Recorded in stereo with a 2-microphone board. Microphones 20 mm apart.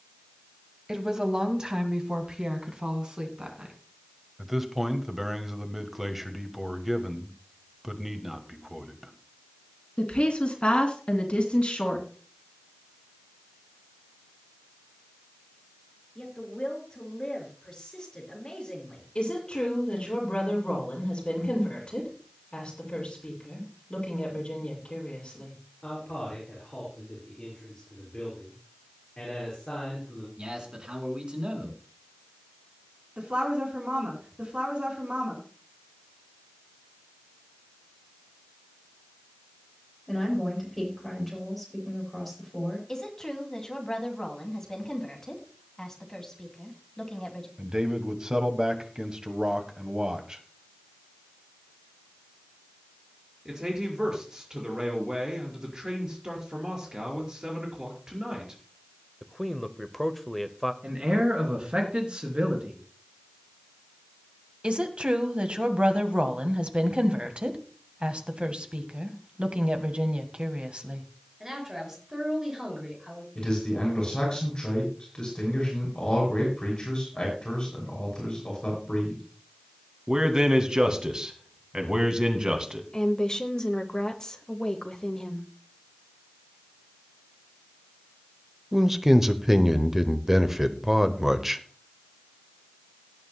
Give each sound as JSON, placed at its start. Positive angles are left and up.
{"t": 0.9, "sound": "a woman speaking", "side_deg": -25, "distance_m": 1.4}
{"t": 4.4, "sound": "a man speaking", "side_deg": -10, "distance_m": 1.5}
{"t": 10.0, "sound": "a woman speaking", "side_deg": 65, "distance_m": 3.5}
{"t": 16.1, "sound": "a woman speaking", "side_deg": 35, "distance_m": 5.5}
{"t": 19.1, "sound": "a woman speaking", "side_deg": 50, "distance_m": 6.5}
{"t": 25.8, "sound": "a man speaking", "side_deg": 40, "distance_m": 5.5}
{"t": 30.4, "sound": "a man speaking", "side_deg": -50, "distance_m": 3.5}
{"t": 33.2, "sound": "a woman speaking", "side_deg": -60, "distance_m": 4.0}
{"t": 40.1, "sound": "a woman speaking", "side_deg": 5, "distance_m": 8.0}
{"t": 42.9, "sound": "a woman speaking", "side_deg": 25, "distance_m": 2.5}
{"t": 47.6, "sound": "a man speaking", "side_deg": -35, "distance_m": 1.5}
{"t": 53.5, "sound": "a man speaking", "side_deg": -30, "distance_m": 5.0}
{"t": 59.2, "sound": "a man speaking", "side_deg": 5, "distance_m": 0.9}
{"t": 60.8, "sound": "a man speaking", "side_deg": -50, "distance_m": 3.0}
{"t": 64.6, "sound": "a woman speaking", "side_deg": -60, "distance_m": 1.7}
{"t": 71.4, "sound": "a man speaking", "side_deg": -20, "distance_m": 6.0}
{"t": 73.3, "sound": "a man speaking", "side_deg": 40, "distance_m": 6.0}
{"t": 80.1, "sound": "a man speaking", "side_deg": -40, "distance_m": 2.0}
{"t": 82.9, "sound": "a woman speaking", "side_deg": 35, "distance_m": 1.0}
{"t": 88.7, "sound": "a man speaking", "side_deg": -15, "distance_m": 0.9}